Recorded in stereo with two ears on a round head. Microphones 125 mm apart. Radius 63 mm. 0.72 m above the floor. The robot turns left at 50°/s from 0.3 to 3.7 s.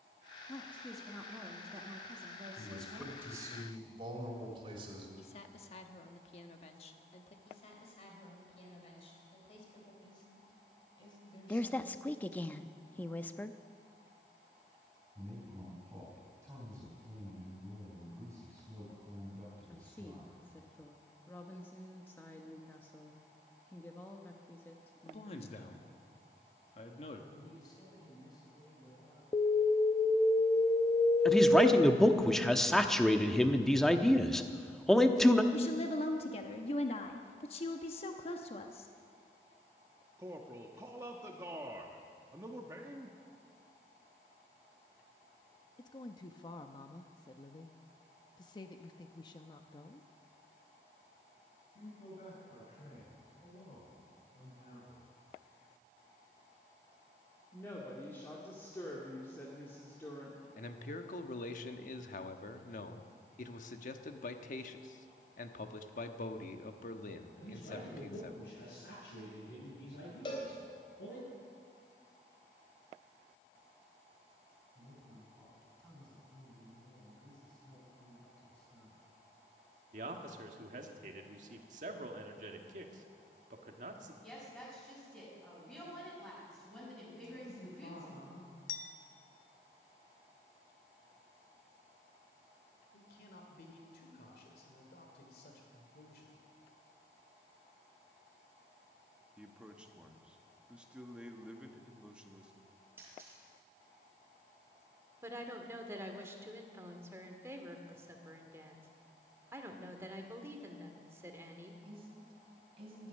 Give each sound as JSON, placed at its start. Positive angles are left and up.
{"t": 0.5, "sound": "a woman speaking", "azimuth_deg": 30, "distance_m": 1.2}
{"t": 2.6, "sound": "a man speaking", "azimuth_deg": 20, "distance_m": 3.0}
{"t": 5.2, "sound": "a woman speaking", "side_deg": 45, "distance_m": 1.3}
{"t": 7.5, "sound": "a woman speaking", "side_deg": 45, "distance_m": 4.0}
{"t": 10.0, "sound": "a woman speaking", "side_deg": 35, "distance_m": 3.0}
{"t": 11.5, "sound": "a woman speaking", "side_deg": 10, "distance_m": 0.6}
{"t": 15.2, "sound": "a man speaking", "side_deg": -20, "distance_m": 4.0}
{"t": 19.7, "sound": "a woman speaking", "side_deg": 15, "distance_m": 1.1}
{"t": 25.1, "sound": "a man speaking", "side_deg": 45, "distance_m": 1.3}
{"t": 27.3, "sound": "a man speaking", "side_deg": 30, "distance_m": 4.5}
{"t": 29.3, "sound": "an alarm", "side_deg": 25, "distance_m": 0.7}
{"t": 31.2, "sound": "a man speaking", "side_deg": 5, "distance_m": 0.9}
{"t": 35.5, "sound": "a woman speaking", "side_deg": 45, "distance_m": 0.9}
{"t": 40.2, "sound": "a man speaking", "side_deg": -20, "distance_m": 1.0}
{"t": 45.8, "sound": "a woman speaking", "side_deg": 30, "distance_m": 0.7}
{"t": 51.8, "sound": "a man speaking", "side_deg": 50, "distance_m": 4.5}
{"t": 57.5, "sound": "a woman speaking", "side_deg": 15, "distance_m": 1.8}
{"t": 60.6, "sound": "a man speaking", "side_deg": 60, "distance_m": 1.1}
{"t": 67.4, "sound": "a man speaking", "side_deg": 75, "distance_m": 8.5}
{"t": 70.2, "sound": "a cowbell", "side_deg": 35, "distance_m": 3.5}
{"t": 74.8, "sound": "a man speaking", "side_deg": 5, "distance_m": 6.0}
{"t": 79.9, "sound": "a man speaking", "side_deg": -60, "distance_m": 1.6}
{"t": 84.2, "sound": "a woman speaking", "side_deg": 10, "distance_m": 5.5}
{"t": 87.2, "sound": "a woman speaking", "side_deg": 70, "distance_m": 6.0}
{"t": 88.7, "sound": "a clink", "side_deg": 75, "distance_m": 1.1}
{"t": 92.9, "sound": "a man speaking", "side_deg": 75, "distance_m": 2.5}
{"t": 99.4, "sound": "a man speaking", "side_deg": -10, "distance_m": 1.3}
{"t": 103.0, "sound": "a camera shutter", "side_deg": -15, "distance_m": 4.5}
{"t": 105.2, "sound": "a woman speaking", "side_deg": -20, "distance_m": 1.7}
{"t": 111.8, "sound": "a woman speaking", "side_deg": -40, "distance_m": 4.5}